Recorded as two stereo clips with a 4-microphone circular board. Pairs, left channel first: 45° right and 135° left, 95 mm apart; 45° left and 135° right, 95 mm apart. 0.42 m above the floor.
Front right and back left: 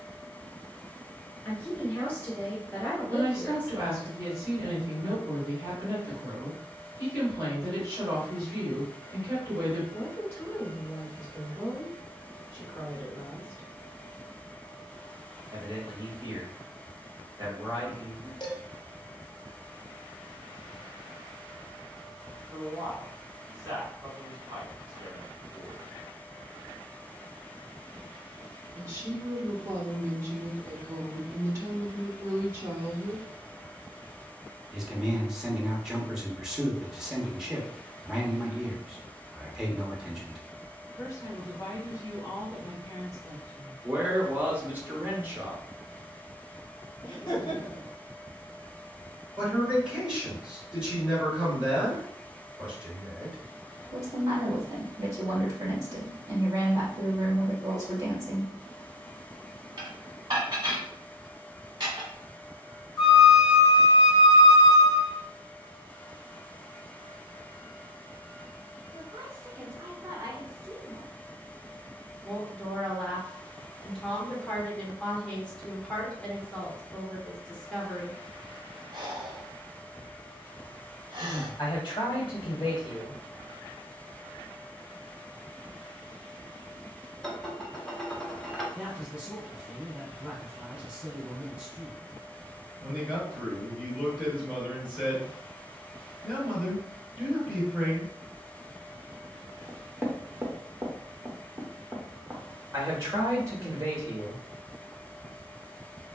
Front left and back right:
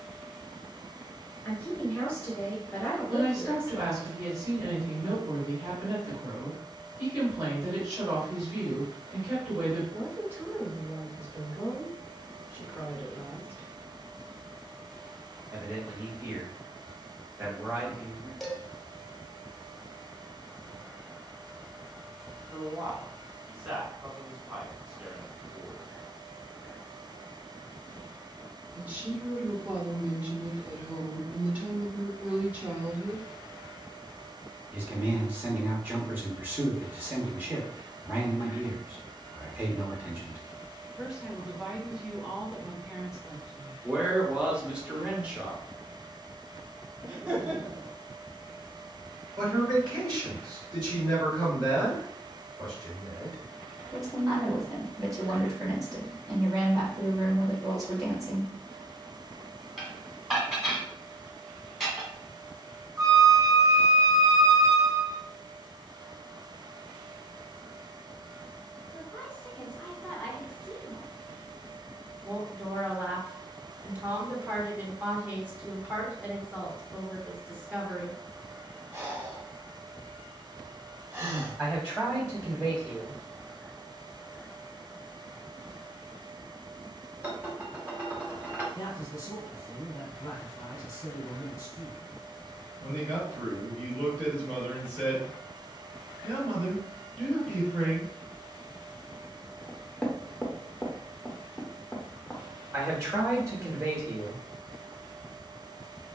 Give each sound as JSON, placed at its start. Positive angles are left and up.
{"t": 1.4, "sound": "a woman speaking", "azimuth_deg": 0, "distance_m": 1.3}
{"t": 3.1, "sound": "a woman speaking", "azimuth_deg": 180, "distance_m": 1.8}
{"t": 9.9, "sound": "a woman speaking", "azimuth_deg": -85, "distance_m": 1.2}
{"t": 15.5, "sound": "a man speaking", "azimuth_deg": 175, "distance_m": 1.9}
{"t": 18.4, "sound": "dishes clattering", "azimuth_deg": -45, "distance_m": 0.6}
{"t": 22.5, "sound": "a man speaking", "azimuth_deg": 165, "distance_m": 1.7}
{"t": 28.8, "sound": "a woman speaking", "azimuth_deg": 165, "distance_m": 0.8}
{"t": 34.7, "sound": "a man speaking", "azimuth_deg": -155, "distance_m": 0.8}
{"t": 41.0, "sound": "a woman speaking", "azimuth_deg": -55, "distance_m": 0.9}
{"t": 43.8, "sound": "a man speaking", "azimuth_deg": 165, "distance_m": 0.8}
{"t": 47.0, "sound": "laughter", "azimuth_deg": -65, "distance_m": 1.3}
{"t": 49.4, "sound": "a man speaking", "azimuth_deg": -145, "distance_m": 2.0}
{"t": 53.9, "sound": "a woman speaking", "azimuth_deg": 180, "distance_m": 1.5}
{"t": 59.8, "sound": "dishes clattering", "azimuth_deg": 140, "distance_m": 1.1}
{"t": 63.0, "sound": "a flute", "azimuth_deg": -150, "distance_m": 1.6}
{"t": 68.9, "sound": "a woman speaking", "azimuth_deg": 115, "distance_m": 1.2}
{"t": 72.2, "sound": "a woman speaking", "azimuth_deg": -110, "distance_m": 0.9}
{"t": 78.9, "sound": "breathing", "azimuth_deg": 165, "distance_m": 0.7}
{"t": 81.6, "sound": "a man speaking", "azimuth_deg": -75, "distance_m": 1.2}
{"t": 87.2, "sound": "dishes clattering", "azimuth_deg": -125, "distance_m": 0.7}
{"t": 88.8, "sound": "a man speaking", "azimuth_deg": 65, "distance_m": 1.1}
{"t": 92.8, "sound": "a man speaking", "azimuth_deg": -135, "distance_m": 2.0}
{"t": 99.7, "sound": "knocking", "azimuth_deg": 115, "distance_m": 0.7}
{"t": 102.7, "sound": "a man speaking", "azimuth_deg": 180, "distance_m": 1.2}